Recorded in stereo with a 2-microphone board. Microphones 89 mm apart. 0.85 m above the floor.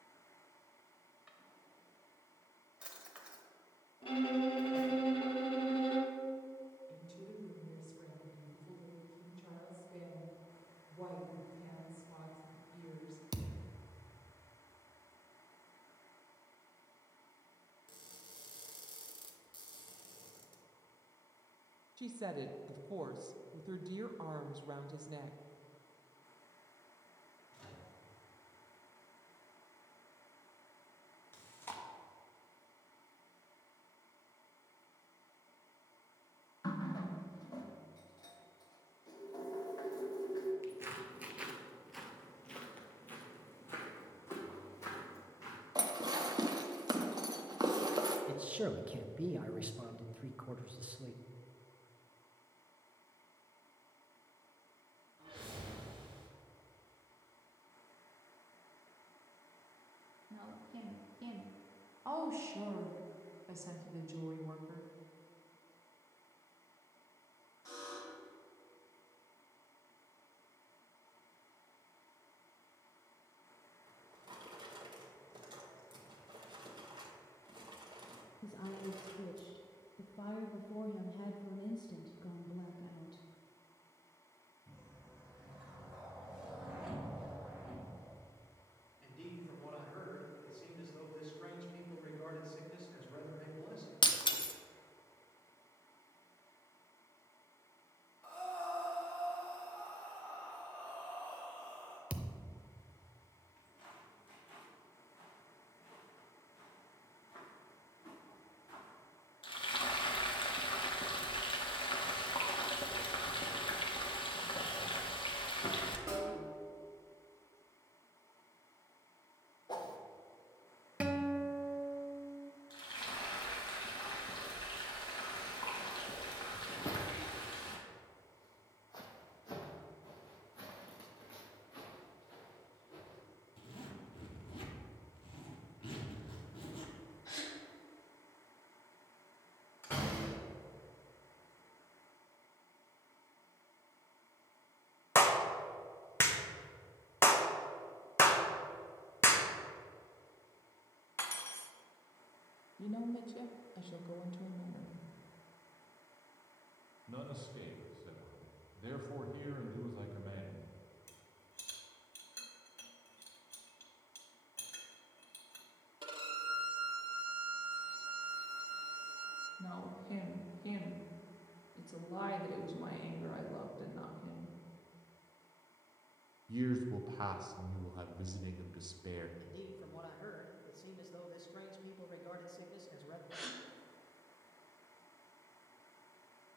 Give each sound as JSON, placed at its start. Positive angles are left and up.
{"t": 1.3, "sound": "a drawer", "side_deg": -10, "distance_m": 1.2}
{"t": 4.0, "sound": "a violin", "side_deg": 90, "distance_m": 1.3}
{"t": 6.9, "sound": "a woman speaking", "side_deg": 5, "distance_m": 3.0}
{"t": 13.3, "sound": "a thud", "side_deg": -50, "distance_m": 0.5}
{"t": 17.9, "sound": "crushing", "side_deg": 60, "distance_m": 1.0}
{"t": 22.0, "sound": "a woman speaking", "side_deg": -50, "distance_m": 0.5}
{"t": 27.5, "sound": "a microwave", "side_deg": 10, "distance_m": 1.6}
{"t": 31.3, "sound": "chewing", "side_deg": 25, "distance_m": 0.9}
{"t": 36.6, "sound": "a running tap", "side_deg": 50, "distance_m": 0.8}
{"t": 40.6, "sound": "footsteps", "side_deg": -30, "distance_m": 0.9}
{"t": 45.8, "sound": "dishes clattering", "side_deg": -45, "distance_m": 0.8}
{"t": 48.3, "sound": "a man speaking", "side_deg": -15, "distance_m": 0.6}
{"t": 55.2, "sound": "a whoosh", "side_deg": -70, "distance_m": 1.8}
{"t": 60.3, "sound": "a woman speaking", "side_deg": -60, "distance_m": 0.7}
{"t": 62.0, "sound": "a woman speaking", "side_deg": -30, "distance_m": 0.8}
{"t": 67.7, "sound": "a buzzer", "side_deg": 40, "distance_m": 3.0}
{"t": 73.9, "sound": "a drawer", "side_deg": -60, "distance_m": 1.3}
{"t": 78.4, "sound": "a woman speaking", "side_deg": 55, "distance_m": 0.6}
{"t": 84.7, "sound": "a whoosh", "side_deg": -10, "distance_m": 1.5}
{"t": 89.0, "sound": "a man speaking", "side_deg": 10, "distance_m": 2.5}
{"t": 94.0, "sound": "breaking glass", "side_deg": 60, "distance_m": 0.7}
{"t": 98.2, "sound": "breathing", "side_deg": 15, "distance_m": 1.9}
{"t": 102.1, "sound": "a thud", "side_deg": -15, "distance_m": 0.6}
{"t": 103.6, "sound": "footsteps", "side_deg": 15, "distance_m": 3.0}
{"t": 109.4, "sound": "frying", "side_deg": 75, "distance_m": 0.9}
{"t": 116.1, "sound": "a snare drum", "side_deg": -35, "distance_m": 2.0}
{"t": 119.7, "sound": "a whoosh", "side_deg": 55, "distance_m": 0.7}
{"t": 121.0, "sound": "a guitar", "side_deg": -15, "distance_m": 0.6}
{"t": 122.7, "sound": "frying", "side_deg": 55, "distance_m": 1.8}
{"t": 126.8, "sound": "footsteps", "side_deg": 35, "distance_m": 1.0}
{"t": 133.6, "sound": "a zipper", "side_deg": 80, "distance_m": 1.2}
{"t": 137.2, "sound": "a gasp", "side_deg": 45, "distance_m": 1.7}
{"t": 139.8, "sound": "a door slam", "side_deg": 25, "distance_m": 2.0}
{"t": 145.2, "sound": "a clap", "side_deg": 25, "distance_m": 0.7}
{"t": 151.2, "sound": "cutlery clinking", "side_deg": 30, "distance_m": 0.6}
{"t": 152.8, "sound": "a woman speaking", "side_deg": 70, "distance_m": 0.7}
{"t": 157.1, "sound": "a man speaking", "side_deg": -55, "distance_m": 1.0}
{"t": 161.1, "sound": "a rattle", "side_deg": 30, "distance_m": 1.4}
{"t": 166.0, "sound": "a violin", "side_deg": -70, "distance_m": 1.0}
{"t": 169.6, "sound": "a woman speaking", "side_deg": 50, "distance_m": 1.2}
{"t": 176.5, "sound": "a man speaking", "side_deg": -50, "distance_m": 0.6}
{"t": 179.4, "sound": "a man speaking", "side_deg": 50, "distance_m": 0.8}
{"t": 183.3, "sound": "a gasp", "side_deg": 0, "distance_m": 1.4}